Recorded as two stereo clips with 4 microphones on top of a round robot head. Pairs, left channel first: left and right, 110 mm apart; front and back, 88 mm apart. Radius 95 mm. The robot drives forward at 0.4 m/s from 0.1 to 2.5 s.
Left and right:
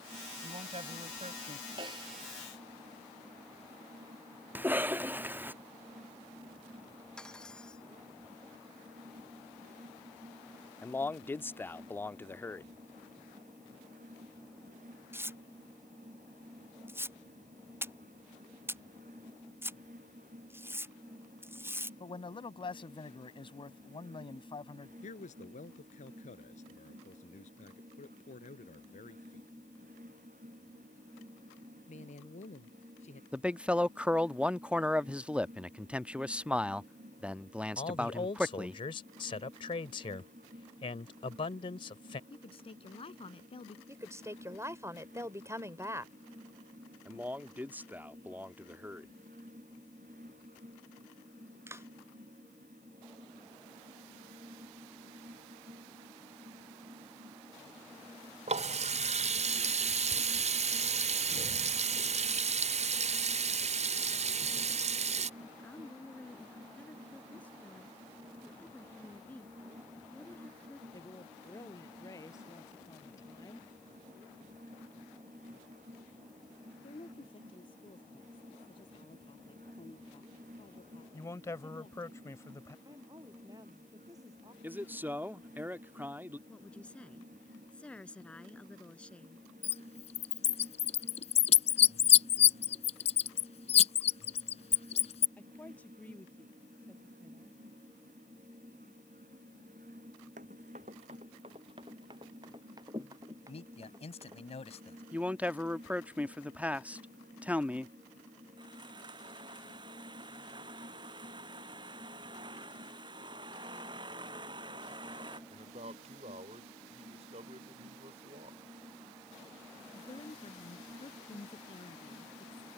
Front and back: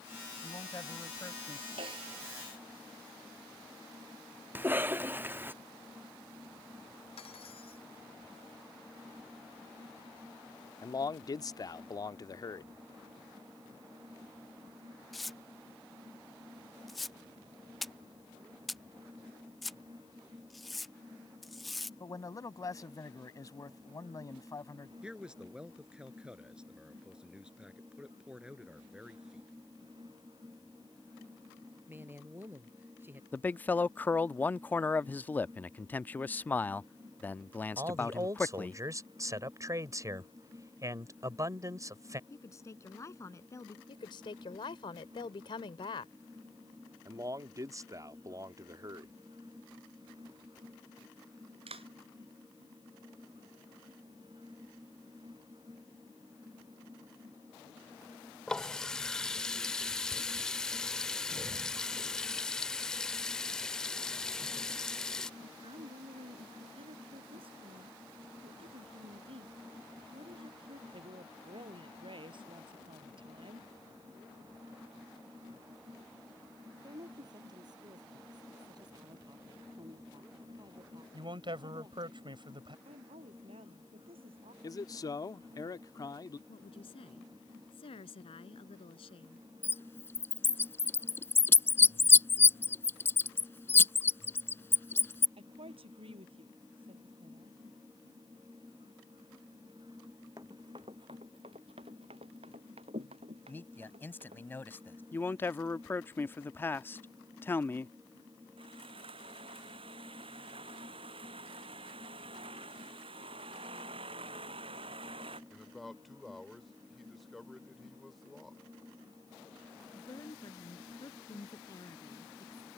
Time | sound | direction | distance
0.4 | a man speaking | 60° right | ?
1.8 | a snare drum | 145° right | ?
4.5 | a cough | 145° right | ?
7.2 | cutlery clinking | 5° left | ?
10.8 | a man speaking | 25° left | ?
15.1 | tearing paper | 90° right | ?
22.0 | a man speaking | 50° left | ?
25.0 | a man speaking | 100° left | ?
31.9 | a man speaking | 115° left | ?
33.3 | a man speaking | 25° right | ?
37.8 | a man speaking | 130° left | ?
42.3 | a woman speaking | 55° left | ?
43.9 | a woman speaking | 30° right | ?
47.0 | a man speaking | 155° right | ?
51.7 | a clap | 160° right | ?
58.5 | a running tap | 85° right | ?
65.4 | a woman speaking | 170° left | ?
70.9 | a woman speaking | 155° left | ?
76.8 | a woman speaking | 140° left | ?
81.1 | a man speaking | 155° left | ?
82.8 | a woman speaking | 155° right | ?
84.6 | a man speaking | 25° right | ?
86.5 | a woman speaking | 10° left | ?
89.6 | a bird | 65° left | ?
95.4 | a woman speaking | 170° left | ?
100.4 | running footsteps | 110° right | ?
103.5 | a man speaking | 65° left | ?
105.1 | a man speaking | 25° right | ?
108.6 | sawing | 145° right | ?
115.5 | a man speaking | 90° right | ?
119.9 | a woman speaking | 45° left | ?